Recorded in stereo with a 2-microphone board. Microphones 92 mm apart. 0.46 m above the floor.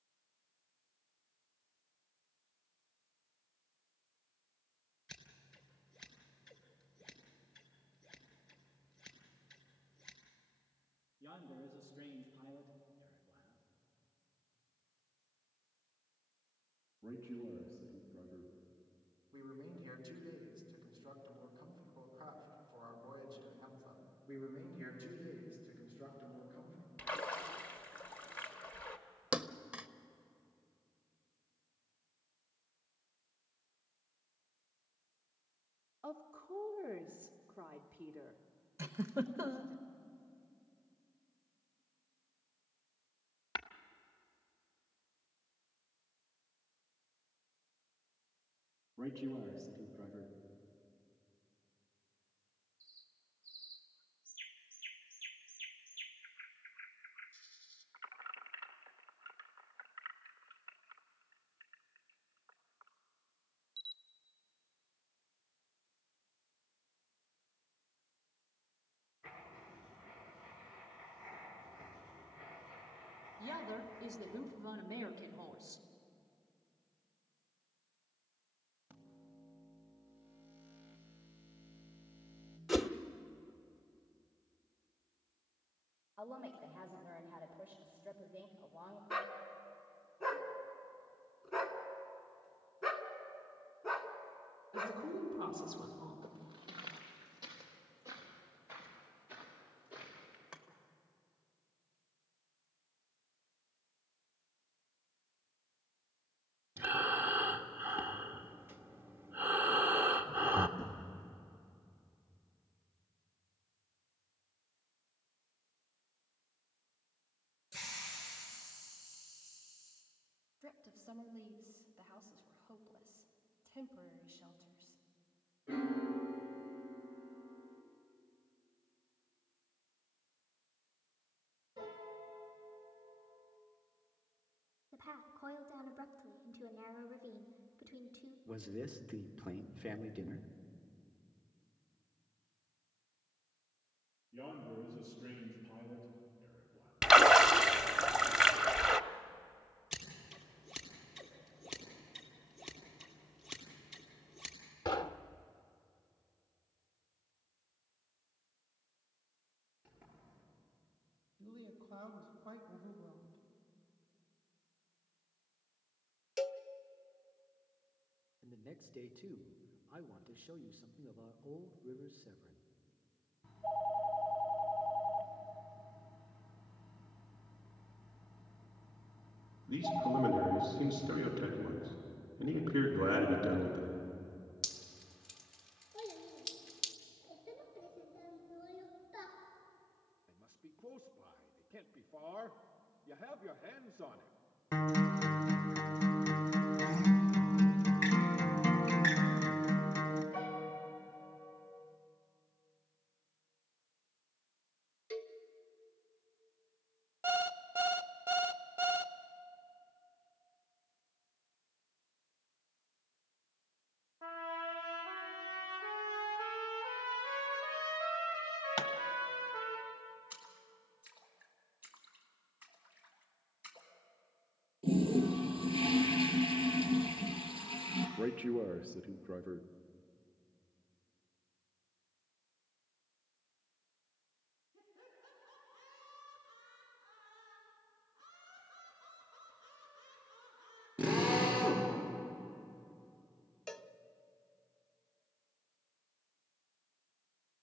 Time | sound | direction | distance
5.1 | scissors | 5° left (ahead or behind) | 2.5 m
11.2 | a man speaking | 30° right (ahead or behind) | 4.5 m
17.0 | a man speaking | 30° right (ahead or behind) | 2.5 m
19.3 | a man speaking | 55° right (ahead or behind) | 4.5 m
24.3 | a man speaking | 20° right (ahead or behind) | 7.5 m
27.0 | a splash | 20° left (ahead or behind) | 1.2 m
29.3 | a thud | 15° right (ahead or behind) | 0.7 m
36.0 | a woman speaking | 20° right (ahead or behind) | 1.1 m
38.8 | a giggle | 30° right (ahead or behind) | 0.9 m
43.5 | tapping | 55° left (ahead or behind) | 0.6 m
49.0 | a man speaking | 35° right (ahead or behind) | 3.5 m
52.8 | a bird | 20° left (ahead or behind) | 1.3 m
57.9 | keys jangling | 50° right (ahead or behind) | 0.8 m
63.8 | a camera shutter | 65° right (ahead or behind) | 0.5 m
69.2 | writing | 10° right (ahead or behind) | 7 m
73.4 | a woman speaking | 40° right (ahead or behind) | 1.4 m
78.9 | a microwave | 20° right (ahead or behind) | 2.5 m
82.7 | a whoosh | centre (ahead or behind) | 1.0 m
86.2 | a woman speaking | 20° right (ahead or behind) | 1.7 m
89.1 | a dog barking | centre (ahead or behind) | 1.9 m
94.7 | a woman speaking | 55° right (ahead or behind) | 5 m
96.2 | footsteps | 60° right (ahead or behind) | 4.5 m
100.5 | chopping | 10° right (ahead or behind) | 1.5 m
106.8 | breathing | 25° right (ahead or behind) | 0.9 m
110.8 | an explosion | 30° right (ahead or behind) | 4.5 m
117.7 | a hiss | centre (ahead or behind) | 8 m
120.6 | a woman speaking | 25° right (ahead or behind) | 2.5 m
125.7 | a piano | 25° right (ahead or behind) | 4 m
131.8 | a piano | 60° right (ahead or behind) | 2.0 m
134.9 | a woman speaking | 30° right (ahead or behind) | 1.5 m
138.5 | a man speaking | 15° right (ahead or behind) | 1.1 m
144.3 | a man speaking | 35° right (ahead or behind) | 8 m
147.0 | a splash | 5° right (ahead or behind) | 0.6 m
149.9 | scissors | 5° right (ahead or behind) | 3 m
154.8 | knocking | 50° left (ahead or behind) | 0.5 m
159.8 | a sliding door | 10° right (ahead or behind) | 6 m
161.4 | a woman speaking | 70° right (ahead or behind) | 1.9 m
166.4 | a cowbell | 5° right (ahead or behind) | 0.9 m
168.4 | a man speaking | 20° right (ahead or behind) | 1.0 m
173.4 | a phone ringing | 5° left (ahead or behind) | 1.9 m
179.7 | a man speaking | 50° right (ahead or behind) | 3.5 m
184.6 | dripping | 5° left (ahead or behind) | 1.3 m
185.9 | a child speaking | 15° right (ahead or behind) | 6 m
190.3 | a man speaking | 20° right (ahead or behind) | 0.8 m
194.7 | a guitar | 20° left (ahead or behind) | 2 m
200.3 | a piano | 20° left (ahead or behind) | 1.5 m
205.1 | a cowbell | 20° left (ahead or behind) | 1.5 m
207.2 | an alarm clock | 25° right (ahead or behind) | 0.7 m
214.2 | a trumpet | 50° right (ahead or behind) | 7 m
218.8 | a pop | 35° left (ahead or behind) | 1.3 m
220.3 | a splash | 20° right (ahead or behind) | 2.5 m
224.8 | a toilet flushing | 85° right | 3 m
228.2 | a man speaking | 20° right (ahead or behind) | 0.7 m
234.7 | laughter | 45° right (ahead or behind) | 5.5 m
241.0 | a drill | 15° right (ahead or behind) | 5 m
243.7 | a cowbell | 5° left (ahead or behind) | 0.6 m